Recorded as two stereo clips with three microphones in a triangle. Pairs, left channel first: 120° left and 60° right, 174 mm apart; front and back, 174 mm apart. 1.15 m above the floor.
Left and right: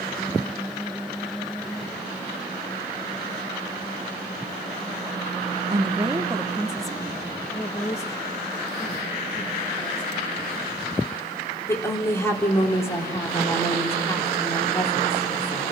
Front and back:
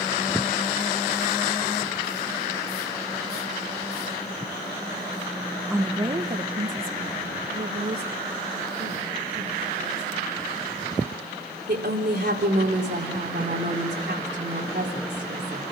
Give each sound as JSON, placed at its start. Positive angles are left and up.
{"t": 5.7, "sound": "a woman speaking", "azimuth_deg": -105, "distance_m": 0.8}
{"t": 11.7, "sound": "a woman speaking", "azimuth_deg": -165, "distance_m": 3.5}